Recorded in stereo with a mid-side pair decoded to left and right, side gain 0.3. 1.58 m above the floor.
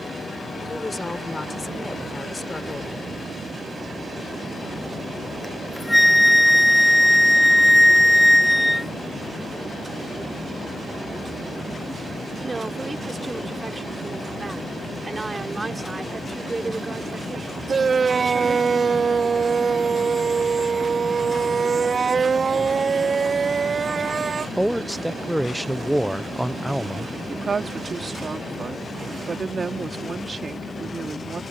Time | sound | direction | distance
0.6 | a woman speaking | 35° left | ?
5.4 | a flute | 10° left | ?
12.4 | a woman speaking | 30° right | ?
17.7 | a shout | 55° right | ?
24.6 | a man speaking | 5° right | ?
27.3 | a woman speaking | 50° right | ?